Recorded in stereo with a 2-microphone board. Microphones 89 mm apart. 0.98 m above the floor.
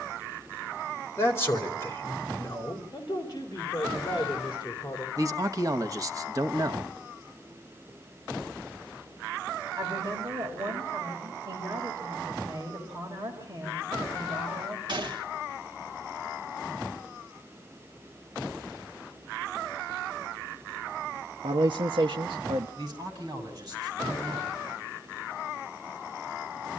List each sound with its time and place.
1.2 s a man speaking: 30° left (ahead or behind), 4.5 m
2.9 s a man speaking: 40° left (ahead or behind), 3 m
5.2 s a man speaking: 40° right (ahead or behind), 1.1 m
9.8 s a woman speaking: 35° right (ahead or behind), 4 m
14.9 s a gunshot: 60° right (ahead or behind), 1.7 m
21.4 s a man speaking: 80° right, 0.7 m
22.8 s a man speaking: 50° right (ahead or behind), 7 m